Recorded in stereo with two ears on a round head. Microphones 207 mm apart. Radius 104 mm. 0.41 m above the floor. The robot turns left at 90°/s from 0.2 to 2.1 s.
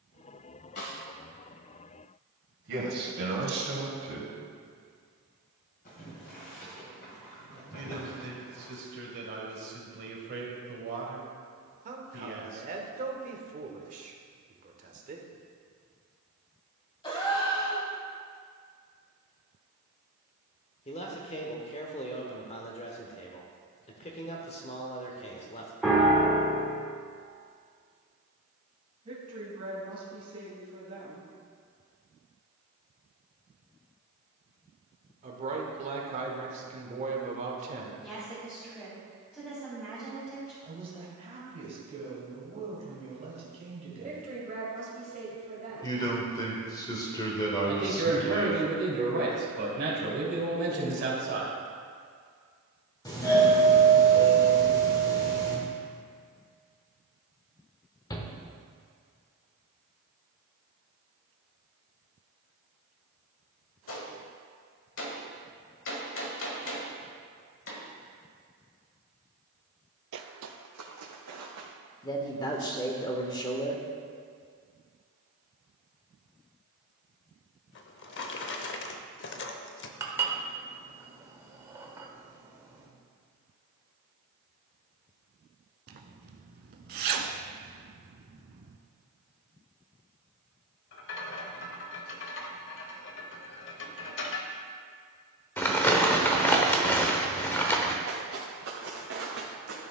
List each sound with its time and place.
0.8 s a snare drum: 45° left (ahead or behind), 1.6 m; by 1.0 s 25° left (ahead or behind), 1.6 m
2.7 s a man speaking: 55° right (ahead or behind), 2.5 m
5.8 s boiling: 45° left (ahead or behind), 2 m
7.7 s a man speaking: 45° right (ahead or behind), 1.7 m
11.8 s a man speaking: 35° right (ahead or behind), 0.9 m
17.0 s a gasp: 20° left (ahead or behind), 1.4 m
20.9 s a man speaking: 30° left (ahead or behind), 0.8 m
25.8 s a piano: centre (ahead or behind), 1.5 m
29.1 s a woman speaking: 25° right (ahead or behind), 2.5 m
35.2 s a man speaking: 30° right (ahead or behind), 1.0 m
38.0 s a woman speaking: 10° left (ahead or behind), 2 m
40.6 s a man speaking: 30° right (ahead or behind), 1.8 m
44.0 s a woman speaking: 35° right (ahead or behind), 2 m
45.8 s a man speaking: 15° left (ahead or behind), 1.1 m
47.7 s a man speaking: 50° right (ahead or behind), 2 m
53.0 s a doorbell: 15° left (ahead or behind), 1.3 m
58.1 s a shout: 20° left (ahead or behind), 0.8 m
63.9 s a gunshot: 60° left (ahead or behind), 1.2 m
70.1 s footsteps: 60° right (ahead or behind), 0.7 m; by 71.9 s 80° right, 3 m
72.0 s a man speaking: 20° left (ahead or behind), 0.7 m
77.8 s a drawer: 55° left (ahead or behind), 0.6 m
80.0 s dishes clattering: 10° right (ahead or behind), 0.9 m
85.9 s a zipper: 40° right (ahead or behind), 0.6 m
90.9 s a rattle: 55° left (ahead or behind), 0.7 m
95.6 s crumpling: 10° left (ahead or behind), 0.6 m
98.1 s footsteps: 55° right (ahead or behind), 2.5 m; by 99.8 s 50° right (ahead or behind), 1.6 m